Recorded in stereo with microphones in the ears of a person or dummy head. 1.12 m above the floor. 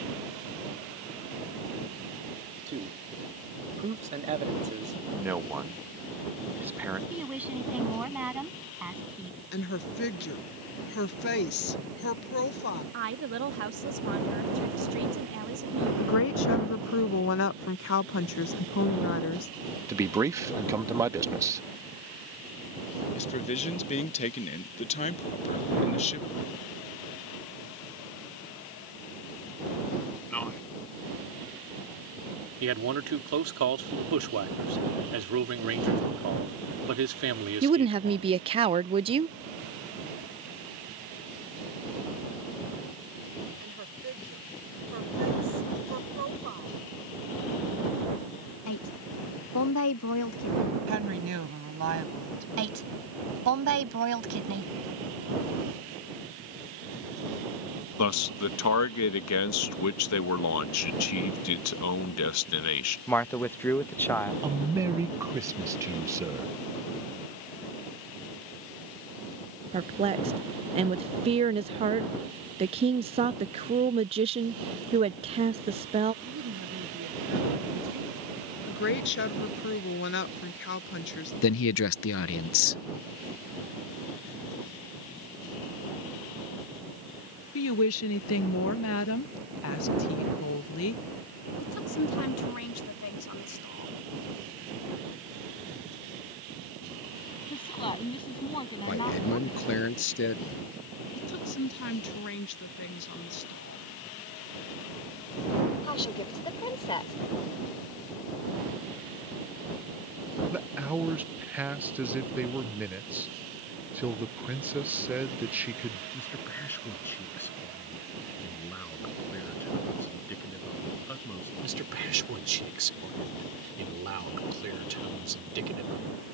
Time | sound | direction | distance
2.7 | a man speaking | 35° right (ahead or behind) | ?
5.1 | a man speaking | 10° right (ahead or behind) | ?
7.1 | a woman speaking | 10° right (ahead or behind) | ?
9.5 | a woman speaking | 55° left (ahead or behind) | ?
12.9 | a woman speaking | 60° right (ahead or behind) | ?
16.0 | a woman speaking | 60° left (ahead or behind) | ?
19.9 | a man speaking | 15° right (ahead or behind) | ?
23.1 | a man speaking | 35° left (ahead or behind) | ?
30.3 | a man speaking | 5° left (ahead or behind) | ?
32.6 | a man speaking | 70° right (ahead or behind) | ?
37.6 | a woman speaking | 30° right (ahead or behind) | ?
43.6 | a woman speaking | 60° right (ahead or behind) | ?
48.7 | a woman speaking | 80° left | ?
50.9 | a woman speaking | 75° right (ahead or behind) | ?
52.6 | a woman speaking | 75° right (ahead or behind) | ?
58.0 | a man speaking | 75° left (ahead or behind) | ?
63.1 | a man speaking | 10° left (ahead or behind) | ?
64.4 | a man speaking | 15° right (ahead or behind) | ?
69.7 | a woman speaking | 25° right (ahead or behind) | ?
76.2 | a woman speaking | 65° right (ahead or behind) | ?
78.7 | a woman speaking | 50° left (ahead or behind) | ?
81.4 | a man speaking | 60° left (ahead or behind) | ?
87.5 | a woman speaking | 70° left (ahead or behind) | ?
91.6 | a woman speaking | 75° left (ahead or behind) | ?
97.5 | a woman speaking | 20° left (ahead or behind) | ?
98.9 | a man speaking | 55° left (ahead or behind) | ?
101.2 | a woman speaking | 55° left (ahead or behind) | ?
105.8 | a woman speaking | 20° left (ahead or behind) | ?
110.5 | a man speaking | 10° right (ahead or behind) | ?
116.1 | a man speaking | 10° left (ahead or behind) | ?
121.6 | a man speaking | 60° right (ahead or behind) | ?